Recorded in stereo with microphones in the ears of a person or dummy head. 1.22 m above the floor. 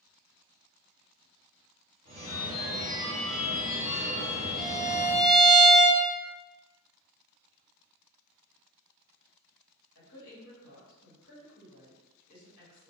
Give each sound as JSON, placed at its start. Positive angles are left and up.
{"t": 2.0, "sound": "a phone ringing", "side_deg": 70, "distance_m": 1.2}
{"t": 4.6, "sound": "a violin", "side_deg": -20, "distance_m": 0.5}
{"t": 9.9, "sound": "a woman speaking", "side_deg": 75, "distance_m": 1.2}